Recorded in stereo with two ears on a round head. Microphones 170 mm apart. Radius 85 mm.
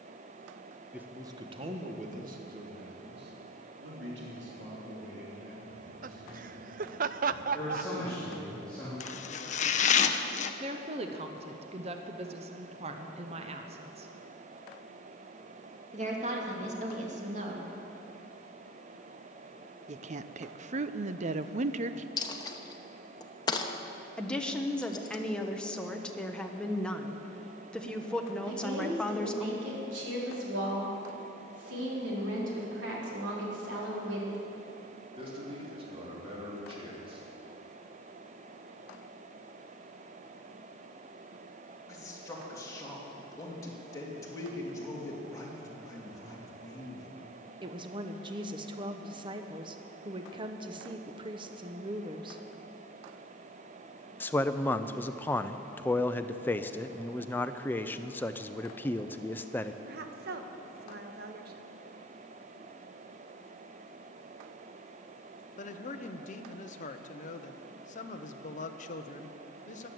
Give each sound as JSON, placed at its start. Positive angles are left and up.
{"t": 0.9, "sound": "a man speaking", "side_deg": -5, "distance_m": 1.1}
{"t": 5.7, "sound": "laughter", "side_deg": -50, "distance_m": 0.5}
{"t": 7.5, "sound": "a man speaking", "side_deg": 5, "distance_m": 3.5}
{"t": 9.0, "sound": "chopping", "side_deg": 40, "distance_m": 0.8}
{"t": 10.6, "sound": "a woman speaking", "side_deg": -35, "distance_m": 0.8}
{"t": 15.9, "sound": "a woman speaking", "side_deg": -40, "distance_m": 2.0}
{"t": 19.9, "sound": "a woman speaking", "side_deg": -40, "distance_m": 0.6}
{"t": 22.2, "sound": "a dropped coin", "side_deg": 25, "distance_m": 0.9}
{"t": 24.2, "sound": "a woman speaking", "side_deg": 5, "distance_m": 1.2}
{"t": 28.5, "sound": "a woman speaking", "side_deg": -75, "distance_m": 4.0}
{"t": 35.2, "sound": "a man speaking", "side_deg": -30, "distance_m": 3.5}
{"t": 41.9, "sound": "a man speaking", "side_deg": 20, "distance_m": 3.0}
{"t": 47.6, "sound": "a woman speaking", "side_deg": -25, "distance_m": 0.9}
{"t": 54.2, "sound": "a man speaking", "side_deg": 10, "distance_m": 0.5}
{"t": 59.9, "sound": "a woman speaking", "side_deg": -60, "distance_m": 1.3}
{"t": 65.6, "sound": "a man speaking", "side_deg": 45, "distance_m": 0.9}